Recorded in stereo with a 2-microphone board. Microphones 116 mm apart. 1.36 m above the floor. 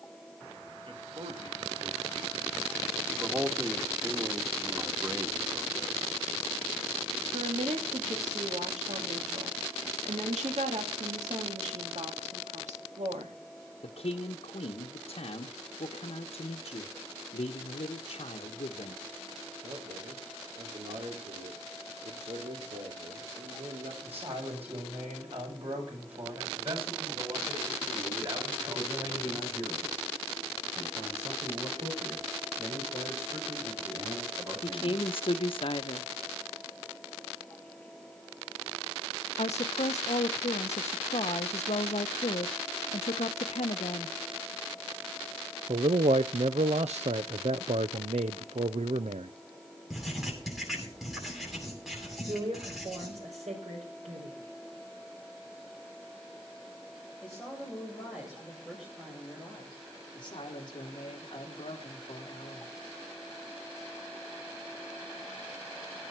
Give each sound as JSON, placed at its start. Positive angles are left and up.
{"t": 0.8, "sound": "a man speaking", "side_deg": -50, "distance_m": 2.5}
{"t": 3.1, "sound": "a man speaking", "side_deg": -25, "distance_m": 1.7}
{"t": 7.3, "sound": "a woman speaking", "side_deg": -90, "distance_m": 2.5}
{"t": 13.8, "sound": "a man speaking", "side_deg": 65, "distance_m": 1.1}
{"t": 19.6, "sound": "a man speaking", "side_deg": -85, "distance_m": 3.0}
{"t": 24.0, "sound": "a woman speaking", "side_deg": -60, "distance_m": 8.5}
{"t": 26.6, "sound": "a man speaking", "side_deg": -50, "distance_m": 7.0}
{"t": 28.7, "sound": "a man speaking", "side_deg": -75, "distance_m": 6.5}
{"t": 34.6, "sound": "a woman speaking", "side_deg": 50, "distance_m": 0.9}
{"t": 39.4, "sound": "a woman speaking", "side_deg": 70, "distance_m": 0.7}
{"t": 45.7, "sound": "a man speaking", "side_deg": -75, "distance_m": 0.5}
{"t": 49.9, "sound": "writing", "side_deg": 0, "distance_m": 8.5}
{"t": 52.3, "sound": "a woman speaking", "side_deg": -75, "distance_m": 6.5}
{"t": 57.2, "sound": "a woman speaking", "side_deg": 0, "distance_m": 8.0}
{"t": 60.1, "sound": "a woman speaking", "side_deg": 45, "distance_m": 3.5}